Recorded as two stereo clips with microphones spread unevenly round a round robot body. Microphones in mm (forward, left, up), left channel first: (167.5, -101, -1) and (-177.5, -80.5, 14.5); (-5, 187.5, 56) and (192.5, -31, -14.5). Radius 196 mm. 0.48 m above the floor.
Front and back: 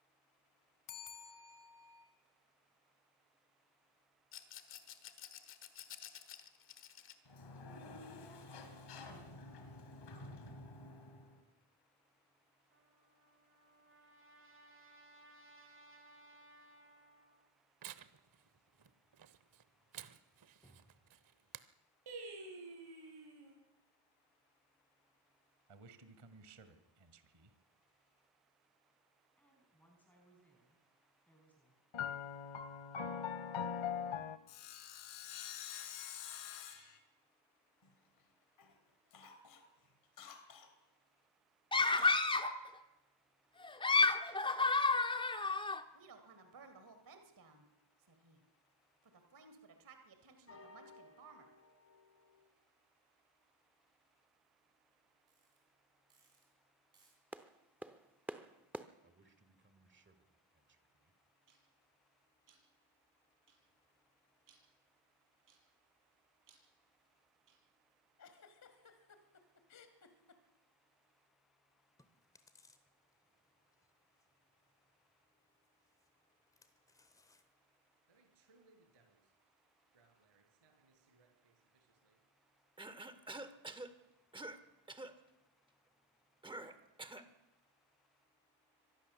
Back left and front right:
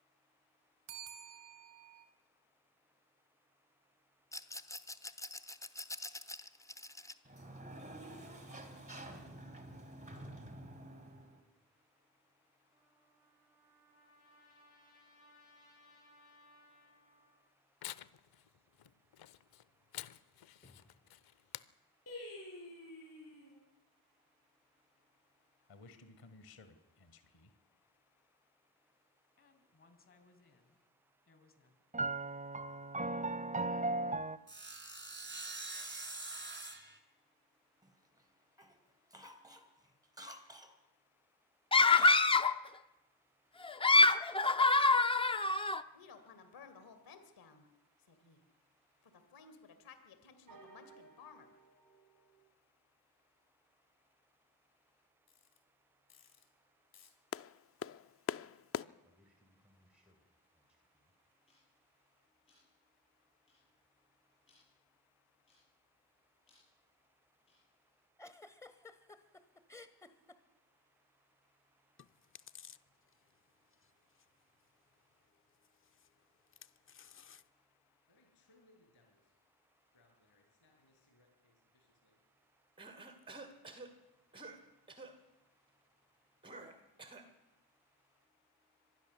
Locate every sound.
0.9 s a bell: 25° right, 2 m
4.3 s a rattle: 45° left, 1.2 m
7.2 s a sliding door: 15° left, 3 m
12.7 s a trumpet: 130° right, 5 m
17.8 s tearing paper: 135° left, 0.7 m
20.6 s a cupboard door: 75° left, 4.5 m
22.1 s singing: 170° right, 7.5 m
25.7 s a man speaking: 155° left, 2 m
29.4 s a woman speaking: 85° left, 4 m
31.9 s a piano: 20° left, 0.8 m
34.5 s sawing: 5° left, 3 m
37.8 s a cough: 20° left, 3 m
41.7 s a scream: 50° left, 1.0 m
45.9 s a woman speaking: 140° left, 2.5 m
50.5 s a piano: 50° right, 3.5 m
55.3 s a rattle: 95° left, 4 m
57.3 s a clap: 90° left, 0.6 m
59.0 s a man speaking: 125° right, 2.5 m
61.5 s ticking: 150° right, 7.5 m
68.2 s a giggle: 50° left, 1.6 m
72.0 s chewing: 75° left, 0.7 m
78.1 s a man speaking: 170° left, 7 m
82.8 s a cough: 110° right, 1.7 m